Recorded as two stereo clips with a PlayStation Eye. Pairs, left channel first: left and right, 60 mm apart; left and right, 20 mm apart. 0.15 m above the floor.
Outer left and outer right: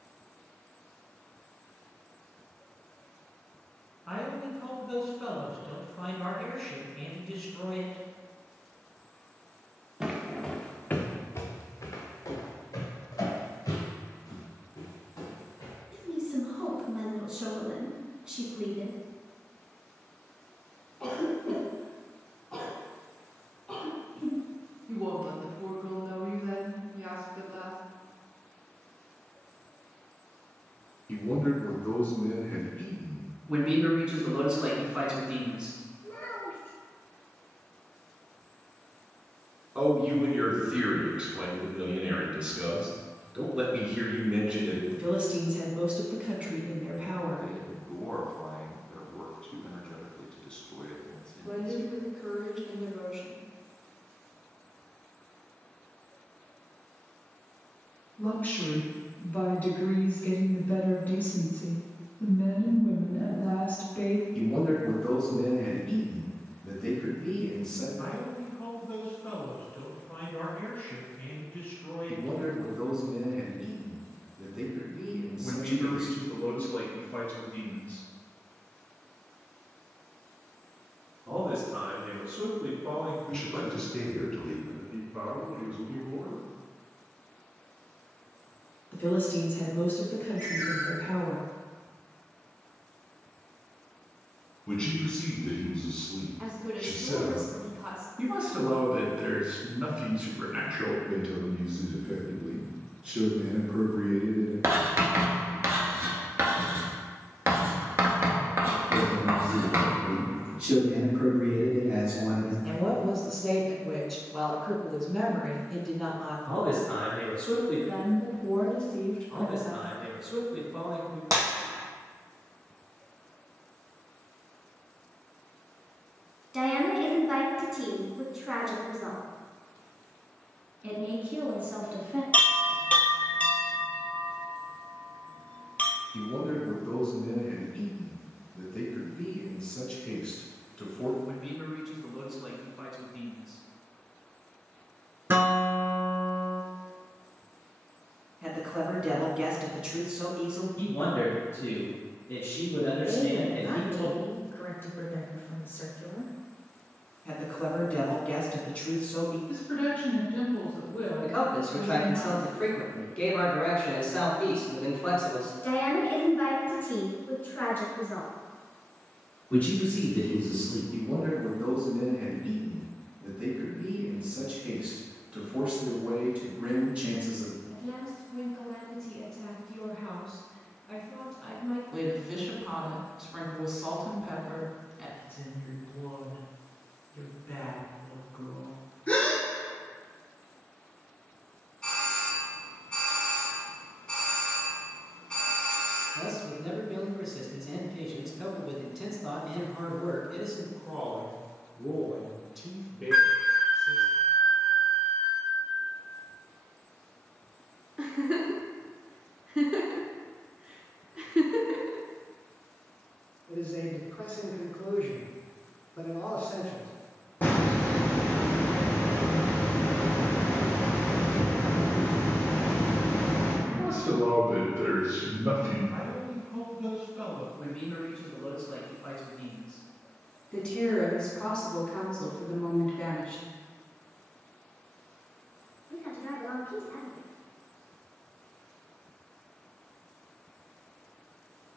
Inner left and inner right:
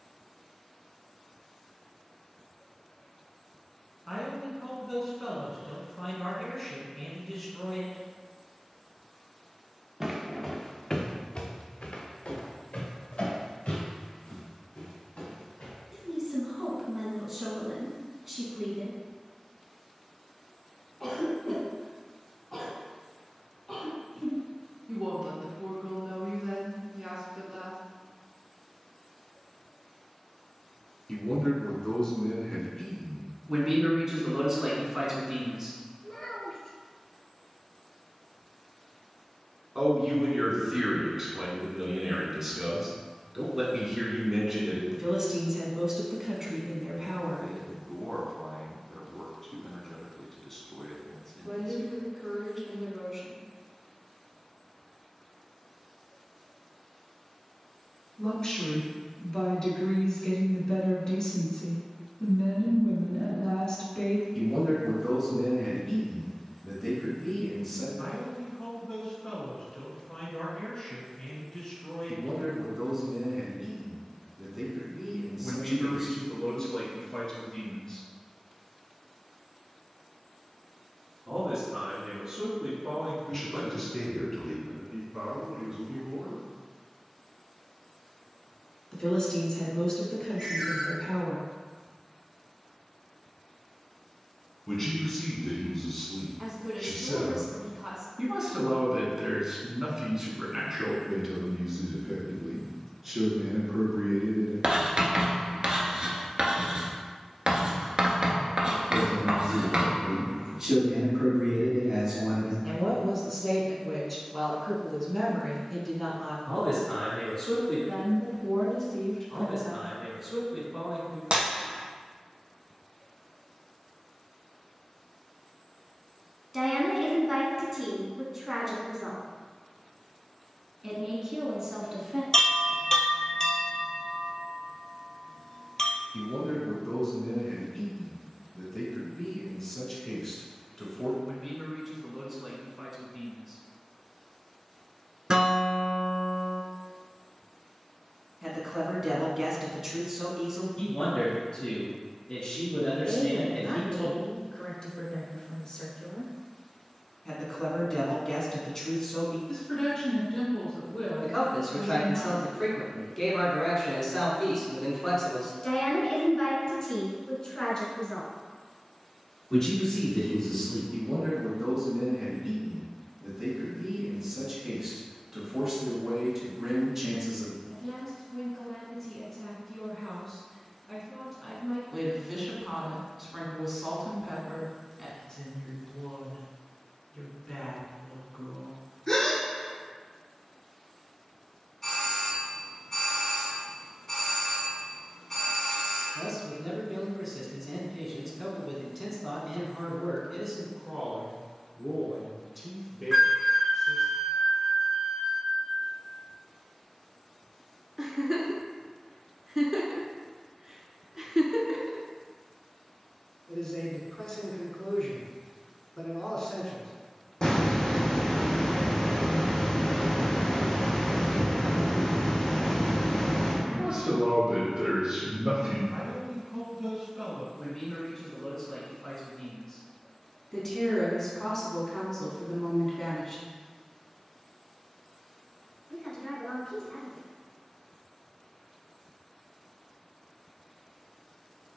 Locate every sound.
4.1 s a man speaking: centre (ahead or behind), 1.4 m
10.0 s footsteps: 15° right (ahead or behind), 0.7 m; by 15.8 s 85° left, 3.5 m
15.9 s a woman speaking: 10° right (ahead or behind), 1.1 m
21.0 s a cough: 10° left (ahead or behind), 2.0 m
24.9 s a woman speaking: 40° right (ahead or behind), 1.8 m
31.1 s a man speaking: 35° left (ahead or behind), 1.3 m
33.5 s a man speaking: 20° right (ahead or behind), 1.5 m
36.0 s a child speaking: 35° left (ahead or behind), 1.1 m
39.8 s a man speaking: 20° right (ahead or behind), 1.5 m
44.9 s a woman speaking: 20° right (ahead or behind), 1.0 m
47.4 s a man speaking: 15° left (ahead or behind), 1.0 m
51.4 s a woman speaking: 5° right (ahead or behind), 1.1 m
58.2 s a woman speaking: 30° left (ahead or behind), 1.6 m
64.3 s a man speaking: 10° left (ahead or behind), 1.7 m
68.0 s a man speaking: 30° left (ahead or behind), 1.6 m
72.1 s a man speaking: 10° right (ahead or behind), 1.1 m
75.4 s a man speaking: 30° left (ahead or behind), 1.7 m
81.3 s a man speaking: 30° right (ahead or behind), 1.5 m
83.3 s a man speaking: 10° left (ahead or behind), 1.4 m
84.7 s a man speaking: 25° right (ahead or behind), 1.2 m
88.9 s a woman speaking: 35° left (ahead or behind), 1.6 m
90.3 s a ringtone: 45° right (ahead or behind), 1.6 m
94.7 s a man speaking: 15° left (ahead or behind), 1.4 m
96.4 s a woman speaking: 20° right (ahead or behind), 1.2 m
98.2 s a man speaking: 20° right (ahead or behind), 1.1 m
101.1 s a man speaking: 15° right (ahead or behind), 1.9 m
104.6 s writing: 50° right (ahead or behind), 0.9 m
108.9 s a man speaking: 20° right (ahead or behind), 1.7 m
112.6 s a woman speaking: centre (ahead or behind), 1.4 m
116.5 s a man speaking: 15° left (ahead or behind), 1.8 m
117.9 s a woman speaking: 15° left (ahead or behind), 1.0 m
119.3 s a man speaking: 10° right (ahead or behind), 1.6 m
121.3 s breaking glass: 70° right (ahead or behind), 2.0 m
126.5 s a woman speaking: 5° right (ahead or behind), 1.1 m
130.8 s a woman speaking: 30° right (ahead or behind), 1.2 m
132.3 s a chime: 25° left (ahead or behind), 0.7 m
136.1 s a man speaking: 15° left (ahead or behind), 1.2 m
141.2 s a man speaking: 5° right (ahead or behind), 1.1 m
145.3 s a guitar: 40° right (ahead or behind), 0.7 m
148.4 s a man speaking: 20° right (ahead or behind), 1.1 m
150.8 s a man speaking: 45° left (ahead or behind), 1.6 m
153.1 s a woman speaking: 40° left (ahead or behind), 1.4 m
157.2 s a man speaking: 25° left (ahead or behind), 1.1 m
159.5 s a woman speaking: 30° left (ahead or behind), 1.4 m
161.2 s a man speaking: 20° left (ahead or behind), 1.3 m
165.6 s a woman speaking: 35° left (ahead or behind), 1.6 m
169.5 s a man speaking: 25° left (ahead or behind), 1.8 m
170.9 s a man speaking: 25° right (ahead or behind), 1.9 m
177.7 s a woman speaking: 10° left (ahead or behind), 1.2 m
181.9 s a woman speaking: 10° right (ahead or behind), 1.1 m
185.2 s a woman speaking: 40° left (ahead or behind), 1.7 m
189.1 s a gasp: 25° left (ahead or behind), 0.8 m
191.8 s a doorbell: 15° left (ahead or behind), 1.5 m
196.2 s a man speaking: 5° right (ahead or behind), 1.2 m
200.8 s a man speaking: 5° right (ahead or behind), 1.3 m
203.1 s a flute: 5° right (ahead or behind), 0.5 m
208.0 s a giggle: 20° right (ahead or behind), 0.8 m
213.5 s a man speaking: 30° left (ahead or behind), 1.2 m
217.4 s a hiss: 35° left (ahead or behind), 1.6 m
223.7 s a man speaking: 55° right (ahead or behind), 1.7 m
225.9 s a man speaking: 20° right (ahead or behind), 1.9 m
227.6 s a man speaking: 15° left (ahead or behind), 1.2 m
230.5 s a woman speaking: 15° left (ahead or behind), 1.1 m
235.9 s a woman speaking: 40° left (ahead or behind), 1.5 m